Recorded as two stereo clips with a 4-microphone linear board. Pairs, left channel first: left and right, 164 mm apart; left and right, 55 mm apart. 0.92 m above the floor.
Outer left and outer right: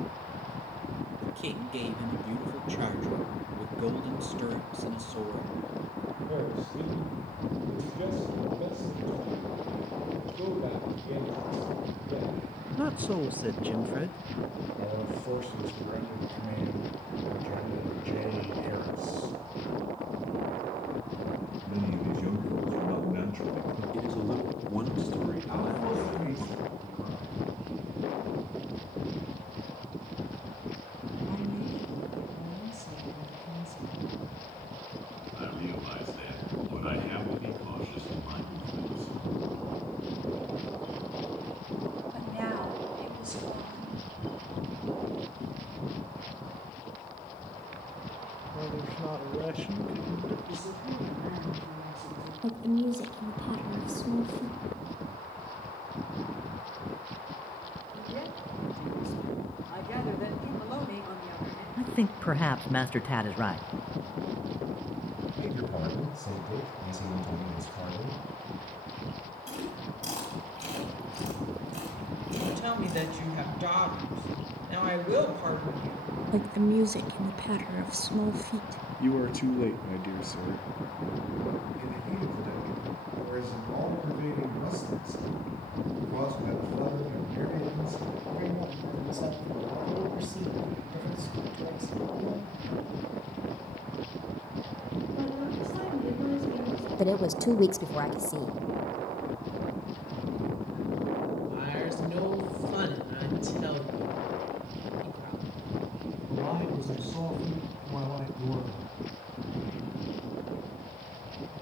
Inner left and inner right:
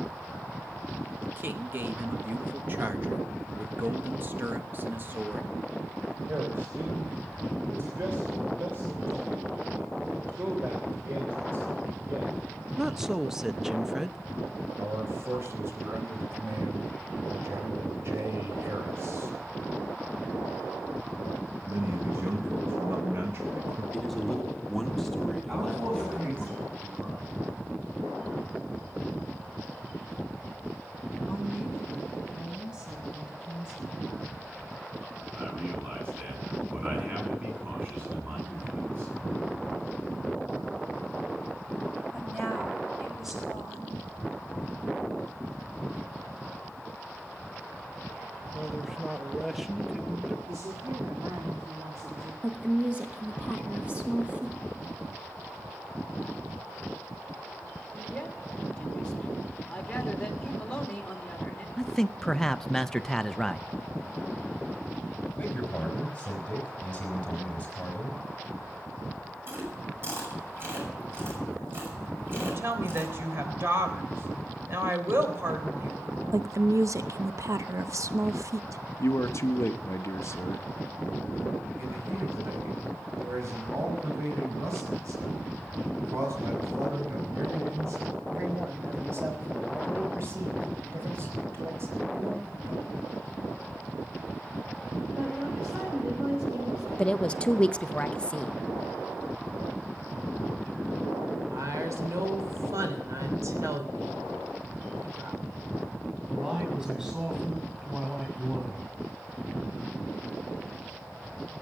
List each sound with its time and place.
1.2 s a man speaking: 40° right (ahead or behind), 1.3 m
6.3 s a man speaking: 45° right (ahead or behind), 3 m
12.8 s a woman speaking: 10° right (ahead or behind), 0.6 m
14.8 s a man speaking: 50° right (ahead or behind), 4 m
21.7 s a man speaking: 50° right (ahead or behind), 1.3 m
23.9 s a man speaking: 5° left (ahead or behind), 1.5 m
25.5 s a man speaking: 40° right (ahead or behind), 6.5 m
31.3 s a woman speaking: 20° right (ahead or behind), 6.5 m
35.4 s a man speaking: 35° right (ahead or behind), 8 m
42.1 s a woman speaking: 10° right (ahead or behind), 5.5 m
48.5 s a man speaking: 5° right (ahead or behind), 1.2 m
50.5 s a woman speaking: 70° right (ahead or behind), 1.8 m
52.4 s a woman speaking: 25° right (ahead or behind), 1.4 m
58.0 s a man speaking: 15° left (ahead or behind), 3 m
61.8 s a man speaking: 10° left (ahead or behind), 0.5 m
65.3 s a man speaking: 20° left (ahead or behind), 5 m
69.5 s chewing: 45° right (ahead or behind), 5.5 m
72.4 s a woman speaking: 45° right (ahead or behind), 3 m
76.3 s a woman speaking: 65° right (ahead or behind), 0.6 m
79.0 s a man speaking: 55° left (ahead or behind), 0.9 m
81.8 s a man speaking: 60° right (ahead or behind), 5.5 m
88.3 s a man speaking: 50° right (ahead or behind), 5 m
95.1 s a woman speaking: 35° right (ahead or behind), 4 m
97.0 s a woman speaking: 20° left (ahead or behind), 0.6 m
101.5 s a woman speaking: 65° right (ahead or behind), 3 m
106.3 s a man speaking: 10° right (ahead or behind), 7 m